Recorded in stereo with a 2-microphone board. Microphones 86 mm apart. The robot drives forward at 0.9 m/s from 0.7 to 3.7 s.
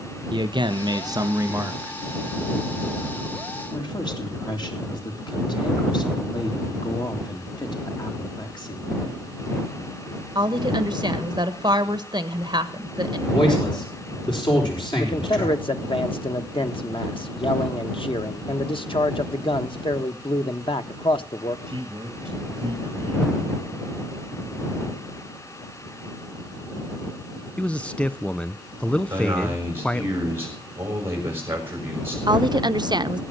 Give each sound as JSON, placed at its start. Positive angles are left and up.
{"t": 0.3, "sound": "a man speaking", "side_deg": -55, "distance_m": 1.1}
{"t": 3.7, "sound": "a woman speaking", "side_deg": 55, "distance_m": 2.5}
{"t": 10.3, "sound": "a woman speaking", "side_deg": -50, "distance_m": 1.5}
{"t": 13.3, "sound": "a man speaking", "side_deg": 60, "distance_m": 4.5}
{"t": 15.0, "sound": "a man speaking", "side_deg": 70, "distance_m": 1.1}
{"t": 21.7, "sound": "a man speaking", "side_deg": -55, "distance_m": 2.0}
{"t": 27.6, "sound": "a man speaking", "side_deg": 15, "distance_m": 0.7}
{"t": 29.1, "sound": "a man speaking", "side_deg": -25, "distance_m": 6.0}
{"t": 32.3, "sound": "a woman speaking", "side_deg": -55, "distance_m": 0.5}